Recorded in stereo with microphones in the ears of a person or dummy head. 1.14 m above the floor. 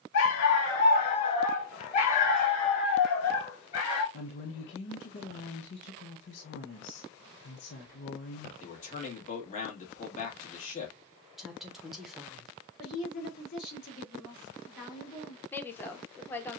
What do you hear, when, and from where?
0.1 s a dog barking: 45° left (ahead or behind), 1.3 m; by 4.0 s 35° left (ahead or behind), 3.5 m
4.1 s a woman speaking: 60° left (ahead or behind), 1.1 m
8.6 s a man speaking: 40° left (ahead or behind), 1.7 m
11.4 s a woman speaking: centre (ahead or behind), 1.0 m
12.8 s a woman speaking: 60° left (ahead or behind), 3.5 m
15.5 s a woman speaking: 10° left (ahead or behind), 1.1 m